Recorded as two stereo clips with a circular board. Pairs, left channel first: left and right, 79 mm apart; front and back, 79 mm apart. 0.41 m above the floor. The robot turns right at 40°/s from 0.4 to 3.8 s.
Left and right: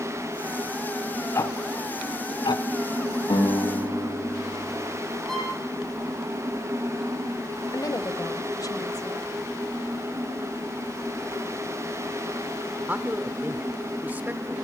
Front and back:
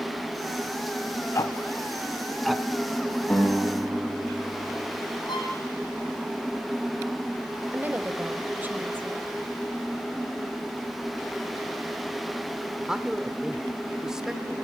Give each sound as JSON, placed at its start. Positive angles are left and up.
{"t": 1.4, "sound": "ticking", "azimuth_deg": 40, "distance_m": 0.8}
{"t": 3.3, "sound": "a guitar", "azimuth_deg": 70, "distance_m": 7.0}
{"t": 5.3, "sound": "a violin", "azimuth_deg": 5, "distance_m": 6.5}
{"t": 7.7, "sound": "a woman speaking", "azimuth_deg": 115, "distance_m": 1.5}
{"t": 12.9, "sound": "a man speaking", "azimuth_deg": -110, "distance_m": 0.9}